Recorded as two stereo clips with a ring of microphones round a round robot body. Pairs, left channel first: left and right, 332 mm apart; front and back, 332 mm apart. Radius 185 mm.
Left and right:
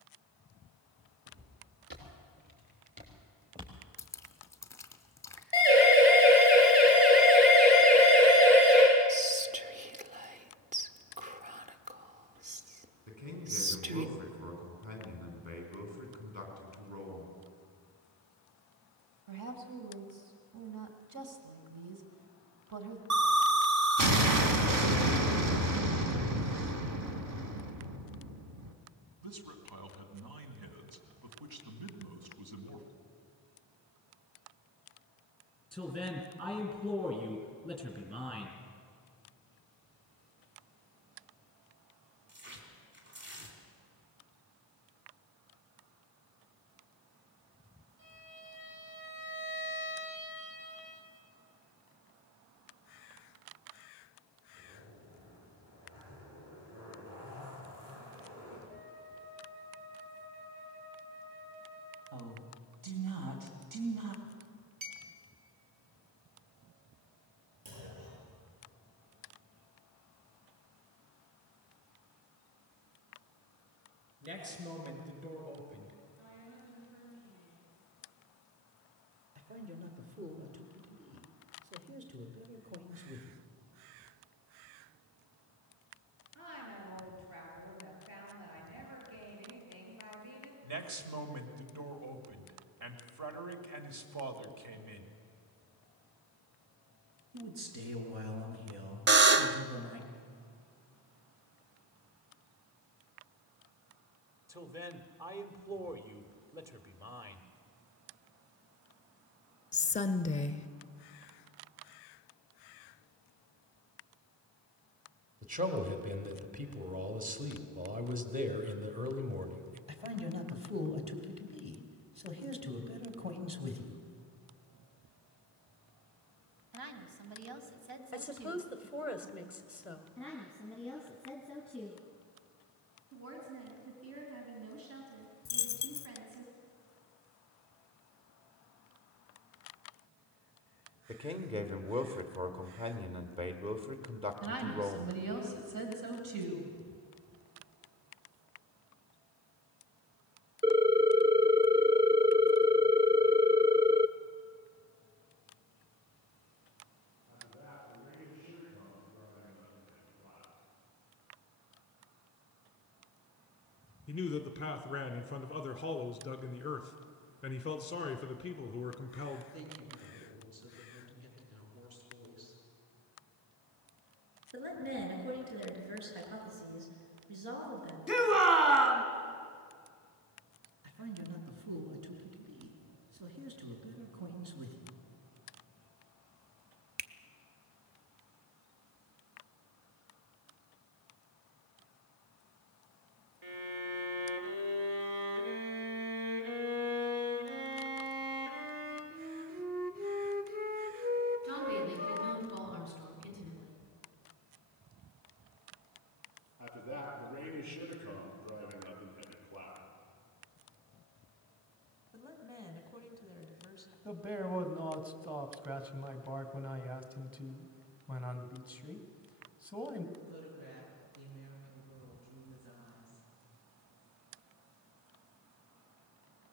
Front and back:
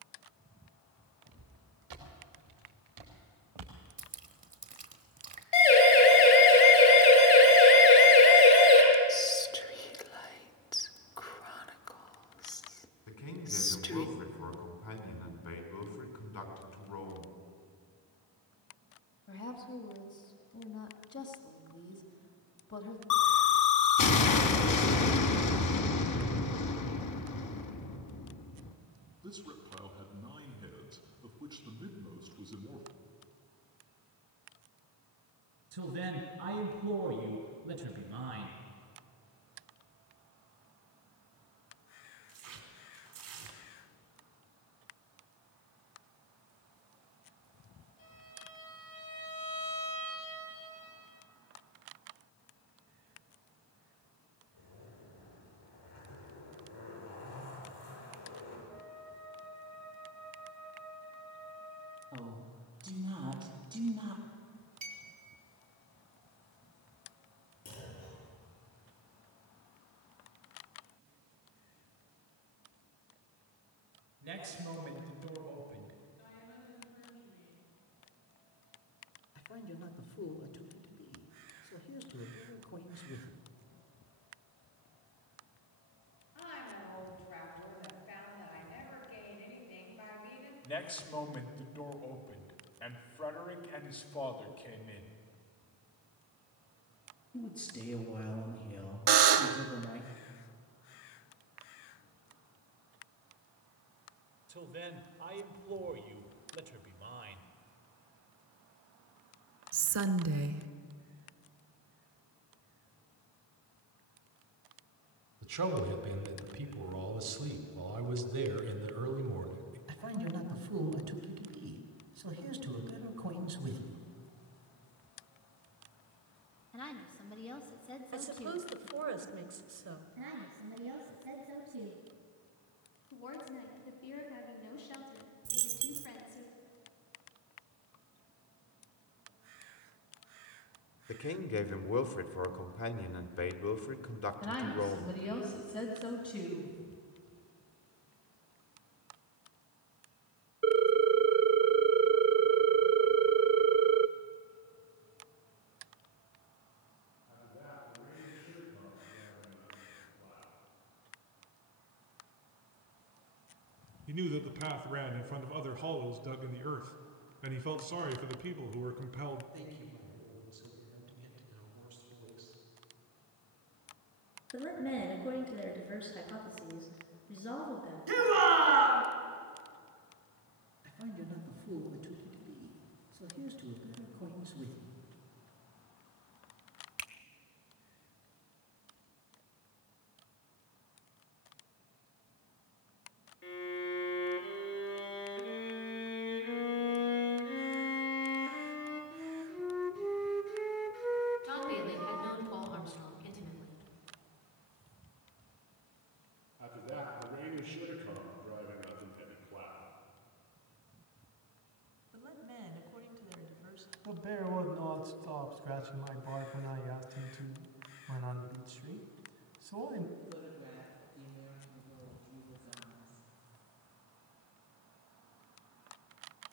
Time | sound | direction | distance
1.3 | footsteps | 145° right | 7.5 m
4.0 | dripping | 160° left | 1.2 m
5.5 | a siren | 10° right | 5.5 m
9.1 | whispering | 60° right | 1.0 m
13.1 | a man speaking | 25° right | 4.5 m
19.3 | a woman speaking | 60° right | 1.9 m
23.1 | an explosion | 45° right | 1.6 m
29.2 | a man speaking | 105° right | 3 m
35.7 | a man speaking | straight behind | 4 m
42.3 | tearing paper | 145° right | 4 m
48.0 | a violin | 55° right | 9.5 m
54.5 | a zipper | 25° right | 8.5 m
58.7 | a flute | 85° right | 6 m
62.1 | a woman speaking | 105° right | 2.5 m
64.8 | a clink | 110° right | 3 m
67.7 | a clunk | 55° right | 9.5 m
74.2 | a man speaking | 160° right | 5 m
76.2 | a woman speaking | 35° right | 8 m
79.3 | a man speaking | 30° right | 1.7 m
86.3 | a woman speaking | 35° right | 7 m
90.6 | a man speaking | 75° right | 2.5 m
97.3 | a man speaking | 80° right | 4.5 m
99.1 | a buzzer | 150° right | 0.9 m
104.5 | a man speaking | 165° right | 1.7 m
109.7 | a woman speaking | 155° left | 1.4 m
115.4 | a man speaking | 155° right | 2 m
119.9 | a man speaking | 160° right | 3.5 m
126.7 | a woman speaking | 75° right | 2.5 m
128.1 | a woman speaking | 175° right | 1.7 m
130.2 | a woman speaking | 175° left | 3.5 m
133.1 | a woman speaking | 35° right | 2.5 m
135.4 | a dropped coin | 155° left | 0.8 m
141.1 | a man speaking | 20° right | 1.5 m
144.4 | a woman speaking | 75° right | 3 m
150.6 | a ringtone | 160° right | 0.8 m
157.3 | a man speaking | 25° right | 9 m
164.1 | a man speaking | 155° left | 1.4 m
169.5 | a woman speaking | 140° right | 6 m
174.5 | a woman speaking | 80° right | 6.5 m
178.1 | a shout | straight behind | 4.5 m
180.8 | a man speaking | 115° right | 5 m
187.0 | a finger snap | 130° right | 0.9 m
193.4 | a violin | 60° right | 2.5 m
199.1 | a flute | 90° right | 1.4 m
201.4 | a woman speaking | 25° right | 5 m
206.6 | a man speaking | 130° right | 7.5 m
212.1 | a woman speaking | 170° right | 3.5 m
214.1 | a man speaking | 175° right | 3 m
220.2 | a woman speaking | 105° right | 6 m